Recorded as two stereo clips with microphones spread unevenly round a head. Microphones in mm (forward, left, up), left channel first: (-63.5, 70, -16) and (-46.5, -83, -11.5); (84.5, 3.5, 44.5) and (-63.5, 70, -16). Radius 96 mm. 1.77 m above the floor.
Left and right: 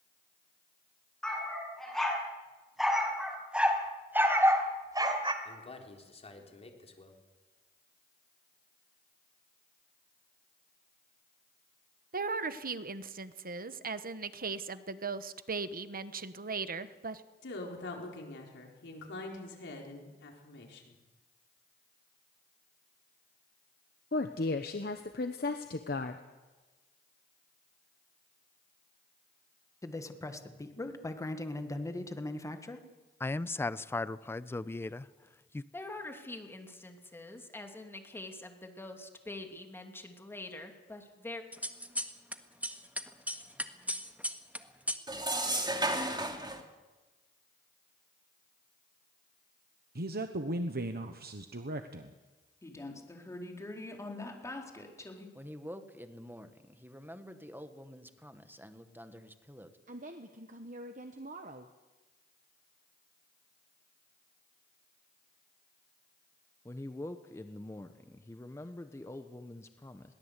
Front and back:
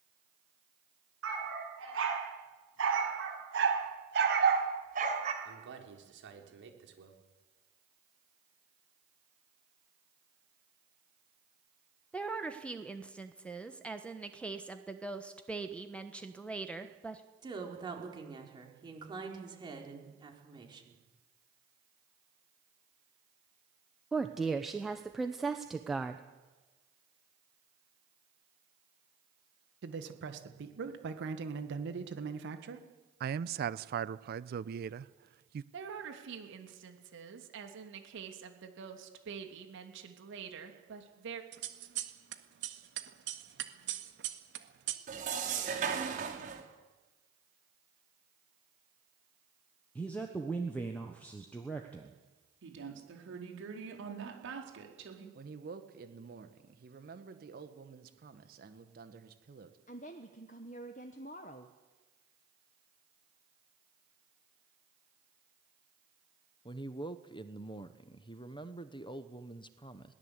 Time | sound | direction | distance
1.2 | a dog barking | straight behind | 6.5 m
5.5 | a man speaking | 145° left | 4 m
12.1 | a woman speaking | 100° right | 1.1 m
17.4 | a woman speaking | 90° left | 4.5 m
24.1 | a woman speaking | 60° left | 1.0 m
29.8 | a man speaking | 165° left | 2 m
33.2 | a man speaking | 160° left | 0.7 m
35.7 | a woman speaking | 170° left | 3 m
41.5 | scissors | 165° right | 1.6 m
45.1 | dishes clattering | 145° right | 2.5 m
50.0 | a man speaking | 105° right | 1.2 m
52.6 | a woman speaking | 165° left | 4.5 m
55.4 | a man speaking | 160° right | 1.8 m
59.9 | a woman speaking | 45° right | 1.0 m
66.7 | a man speaking | 20° left | 0.9 m